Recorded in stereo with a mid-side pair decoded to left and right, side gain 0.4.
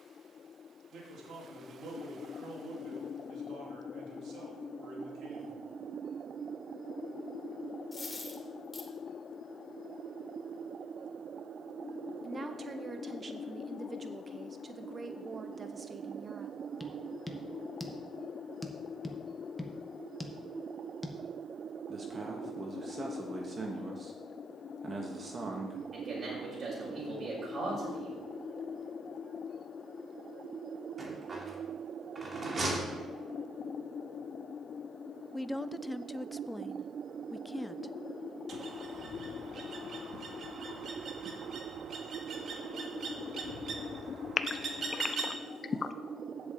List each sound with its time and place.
0.9 s a man speaking: 70° right, 3 m
7.9 s a dropped coin: 25° left, 3 m
12.2 s a woman speaking: 35° right, 1.3 m
16.8 s tapping: 10° left, 1.5 m
21.9 s a man speaking: 35° right, 1.9 m
25.9 s a man speaking: 40° right, 5.5 m
31.0 s a rattle: 35° right, 3 m
35.3 s a woman speaking: 15° left, 0.6 m
38.5 s a bird: 60° right, 2.0 m
44.4 s a gasp: 45° left, 0.7 m